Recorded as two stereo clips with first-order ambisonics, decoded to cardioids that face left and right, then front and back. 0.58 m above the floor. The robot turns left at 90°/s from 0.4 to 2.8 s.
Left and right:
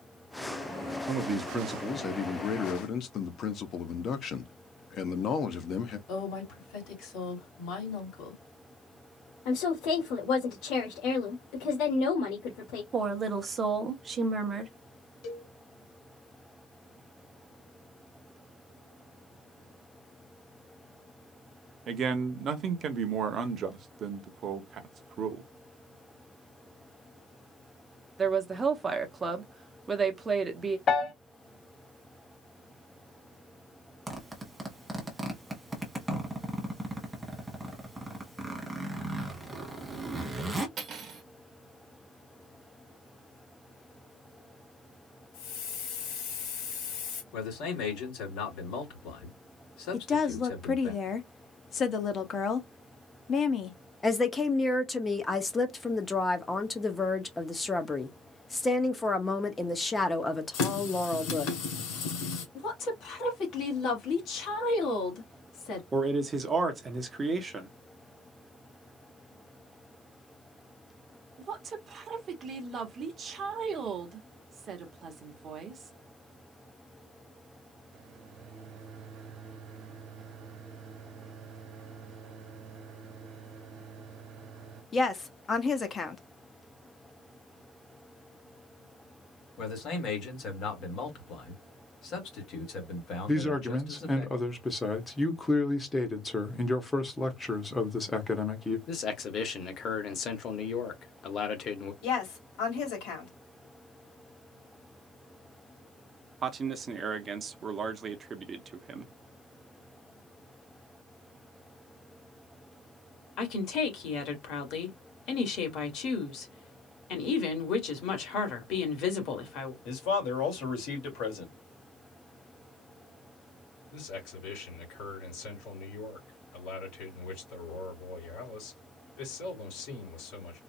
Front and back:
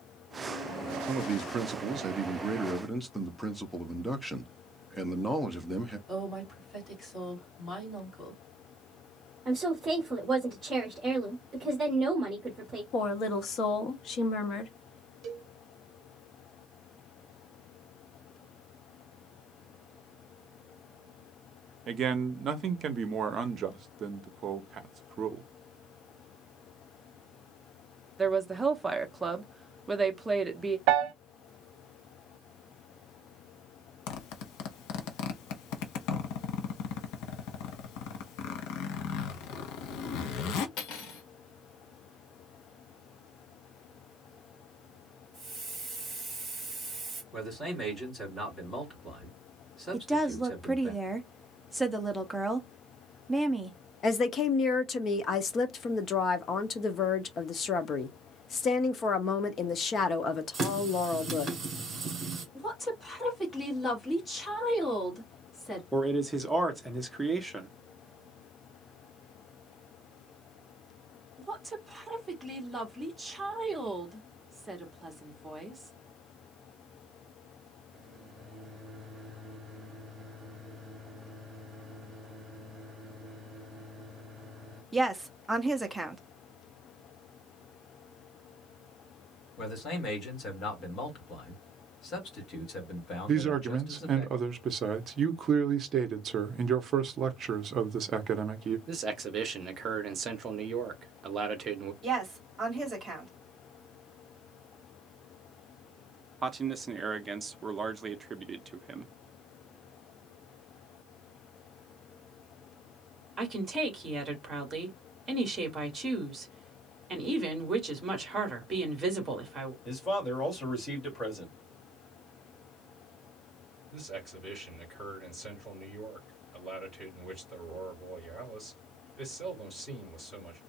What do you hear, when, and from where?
1.1 s a man speaking: 120° right, 0.6 m; by 6.0 s 85° left, 0.6 m
6.1 s a woman speaking: 70° left, 2.5 m
9.4 s a woman speaking: 105° left, 1.7 m
12.9 s a woman speaking: 30° right, 0.9 m
15.2 s a cowbell: 125° left, 1.6 m
21.9 s a man speaking: 130° right, 0.7 m
28.2 s a woman speaking: 115° right, 0.6 m
30.9 s a piano: 150° left, 0.9 m
34.1 s a zipper: 10° right, 0.9 m
40.8 s cutlery clinking: 30° right, 1.2 m
45.3 s a hiss: 100° left, 2.5 m
47.3 s a man speaking: 75° left, 2.5 m
49.9 s a woman speaking: 90° left, 0.6 m
54.0 s a woman speaking: 20° left, 0.6 m
60.5 s a running tap: 110° left, 1.8 m
62.5 s a woman speaking: 70° left, 1.6 m
65.9 s a man speaking: 90° right, 0.8 m
71.4 s a woman speaking: 95° right, 1.0 m
77.9 s a microwave: 105° right, 1.2 m
84.9 s a woman speaking: 95° left, 0.6 m
89.6 s a man speaking: 50° left, 1.8 m
93.3 s a man speaking: 160° left, 0.8 m
98.9 s a man speaking: 130° left, 1.0 m
102.0 s a woman speaking: 105° left, 2.5 m
106.4 s a man speaking: 120° right, 0.6 m
113.4 s a woman speaking: 110° left, 1.6 m
119.8 s a man speaking: 70° left, 2 m
123.9 s a man speaking: 75° left, 3 m